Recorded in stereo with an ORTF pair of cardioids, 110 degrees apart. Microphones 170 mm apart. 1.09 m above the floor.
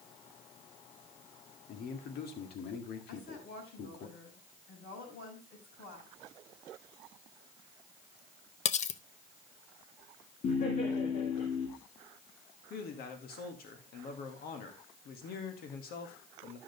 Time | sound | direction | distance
1.7 | a man speaking | 65° left | 1.9 m
3.1 | a woman speaking | 65° left | 6 m
8.7 | cutlery clinking | 45° left | 0.6 m
10.4 | laughter | 50° left | 2 m
12.7 | a man speaking | 70° left | 2.0 m